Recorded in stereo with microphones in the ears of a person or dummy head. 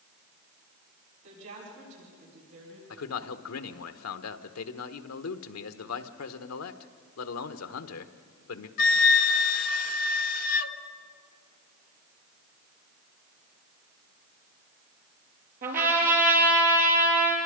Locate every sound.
1.2 s a woman speaking: 75° right (ahead or behind), 9.5 m; by 2.8 s 80° right, 10.5 m
2.9 s a man speaking: 80° left, 1.1 m
8.8 s a flute: 40° left (ahead or behind), 0.6 m
15.6 s a trumpet: 50° right (ahead or behind), 6.5 m